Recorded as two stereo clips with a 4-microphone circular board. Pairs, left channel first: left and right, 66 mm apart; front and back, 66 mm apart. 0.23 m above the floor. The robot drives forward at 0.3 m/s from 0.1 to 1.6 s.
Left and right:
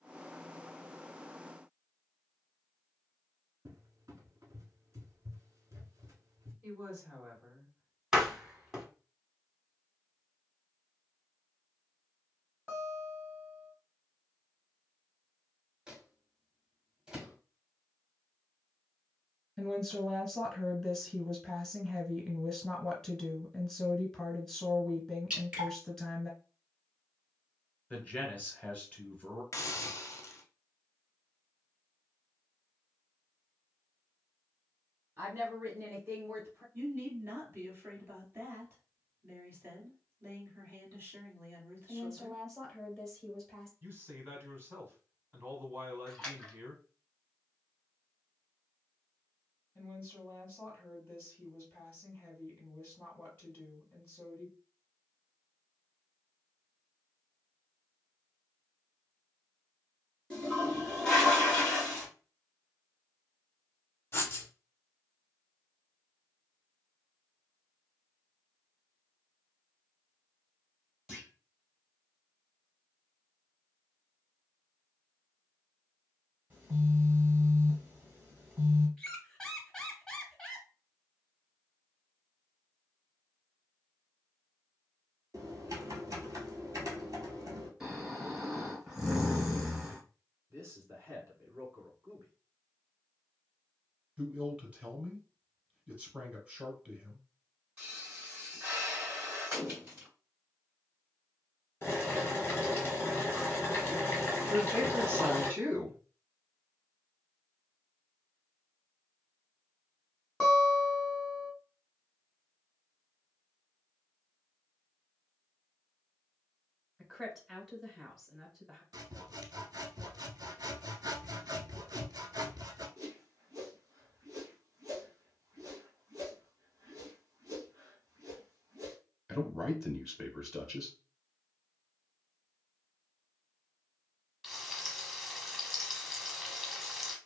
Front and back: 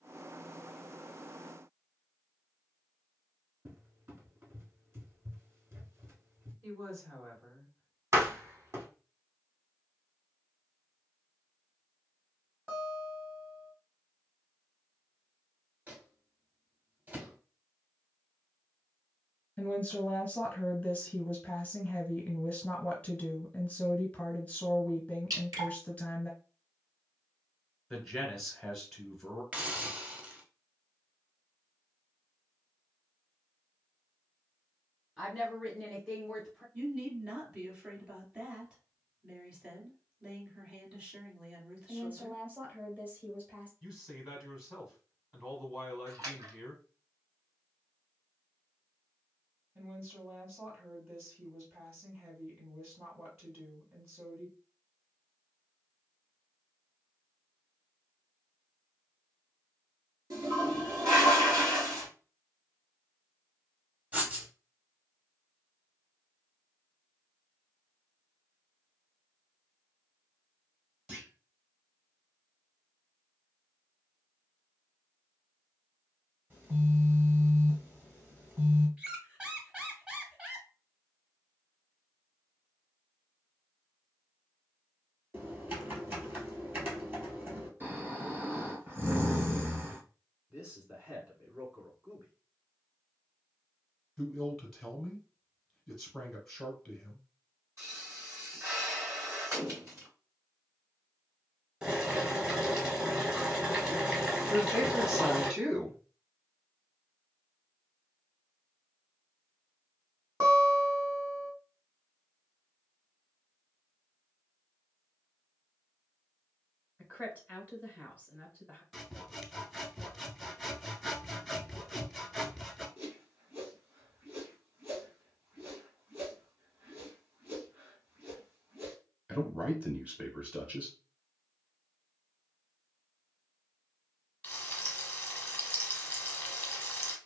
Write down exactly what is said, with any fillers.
He was, however. And when Sir Launcelot heard this he was passing heavy, and wist not what to do, and so departed sore weeping, and cursed the time that. The genus has two varieties. I've never written anything worth. Pr- you need not be afraid about that, Mary said, laying her hand assuringly on Ruth's and shoulder. And when Sir Launcelot heard this he was passing. You say that yourself, and all the while I've been here. And when Sir Launcelot heard this he was passing heavy, and wist not what to do, and so departed. This is the head of a Rokurokumi. Too ill to tell me? It sprang up sharp to him. Your favorite son, too. I crept out of the house and up to the house. I don't write the newspapers, Duchess.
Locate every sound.
3.6 s a cupboard door: 130° right, 0.8 m
6.6 s a woman speaking: 160° right, 2.0 m
8.1 s a door slam: 165° right, 0.9 m
12.7 s a guitar: 140° right, 1.3 m
15.9 s a microwave: 155° right, 0.8 m
19.6 s a woman speaking: 15° left, 1.0 m
25.3 s dripping: 160° right, 1.5 m
27.9 s a man speaking: 85° left, 1.0 m
29.5 s a hiss: 115° left, 0.6 m
35.2 s a woman speaking: 105° right, 1.2 m
36.7 s a woman speaking: 125° right, 1.9 m
41.9 s a woman speaking: 165° left, 1.1 m
43.8 s a man speaking: 115° right, 1.1 m
46.1 s a splash: 165° left, 0.9 m
49.8 s a woman speaking: 150° left, 1.9 m
60.3 s a toilet flushing: 165° left, 1.3 m
64.1 s writing: 125° left, 0.7 m
71.1 s a clunk: 150° right, 1.3 m
76.5 s a phone buzzing: 140° right, 1.3 m
79.0 s a squeak: 145° left, 0.6 m
85.3 s typing on a keyboard: 125° right, 1.0 m
87.8 s snoring: 165° right, 1.1 m
90.5 s a man speaking: 130° right, 1.8 m
94.2 s a man speaking: 75° right, 0.9 m
97.8 s a pop: 160° right, 2 m
101.8 s boiling: 120° left, 1.4 m
104.5 s a woman speaking: 115° right, 1.5 m
110.4 s a guitar: 165° left, 1.2 m
117.0 s a woman speaking: 175° right, 1.3 m
118.9 s sawing: 90° right, 0.5 m
123.0 s a whoosh: 125° right, 1.2 m
129.3 s a man speaking: 160° right, 0.9 m
134.4 s frying: 10° right, 0.9 m